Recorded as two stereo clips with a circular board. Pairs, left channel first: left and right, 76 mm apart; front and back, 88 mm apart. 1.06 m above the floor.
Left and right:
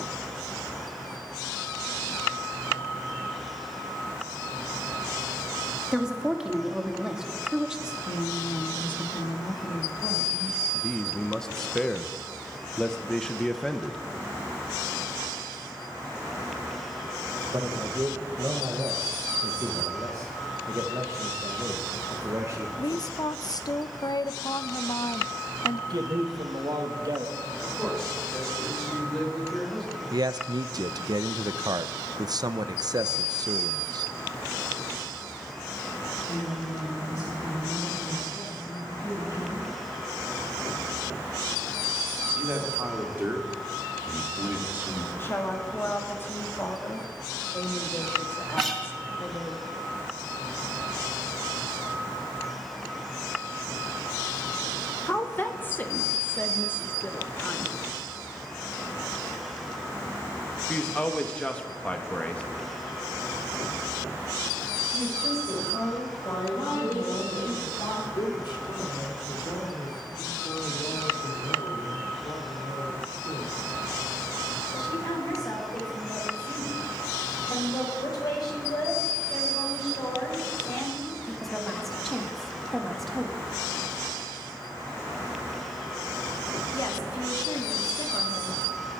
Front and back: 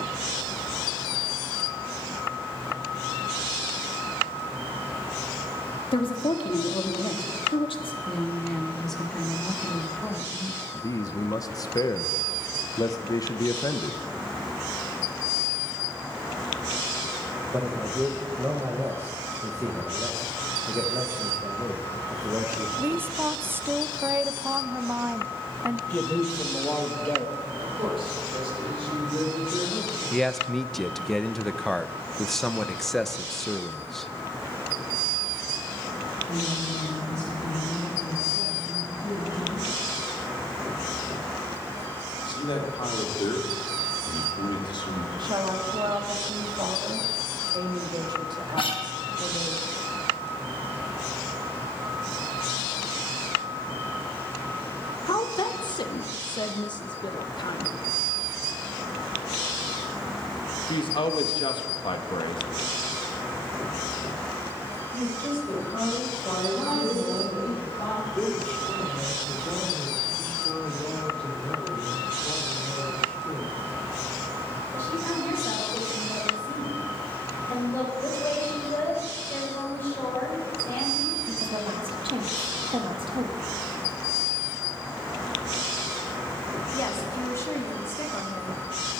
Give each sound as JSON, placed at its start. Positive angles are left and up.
{"t": 5.9, "sound": "a woman speaking", "azimuth_deg": -10, "distance_m": 1.7}
{"t": 8.1, "sound": "a woman speaking", "azimuth_deg": 85, "distance_m": 1.4}
{"t": 10.7, "sound": "a man speaking", "azimuth_deg": 5, "distance_m": 0.9}
{"t": 17.5, "sound": "a man speaking", "azimuth_deg": -125, "distance_m": 1.3}
{"t": 22.8, "sound": "a woman speaking", "azimuth_deg": 115, "distance_m": 0.6}
{"t": 25.9, "sound": "a man speaking", "azimuth_deg": -70, "distance_m": 1.5}
{"t": 27.6, "sound": "a man speaking", "azimuth_deg": 170, "distance_m": 5.0}
{"t": 30.1, "sound": "a man speaking", "azimuth_deg": -85, "distance_m": 0.6}
{"t": 36.3, "sound": "a woman speaking", "azimuth_deg": 115, "distance_m": 7.0}
{"t": 42.3, "sound": "a man speaking", "azimuth_deg": -25, "distance_m": 2.0}
{"t": 45.2, "sound": "a woman speaking", "azimuth_deg": 150, "distance_m": 1.9}
{"t": 48.6, "sound": "a guitar", "azimuth_deg": 5, "distance_m": 3.0}
{"t": 55.1, "sound": "a woman speaking", "azimuth_deg": 25, "distance_m": 0.9}
{"t": 60.7, "sound": "a woman speaking", "azimuth_deg": 15, "distance_m": 1.5}
{"t": 64.9, "sound": "a woman speaking", "azimuth_deg": 65, "distance_m": 6.0}
{"t": 66.5, "sound": "a woman speaking", "azimuth_deg": 85, "distance_m": 8.0}
{"t": 68.0, "sound": "a man speaking", "azimuth_deg": 75, "distance_m": 2.5}
{"t": 74.7, "sound": "a woman speaking", "azimuth_deg": 65, "distance_m": 5.5}
{"t": 81.3, "sound": "a woman speaking", "azimuth_deg": 175, "distance_m": 1.7}
{"t": 86.7, "sound": "a woman speaking", "azimuth_deg": 55, "distance_m": 2.5}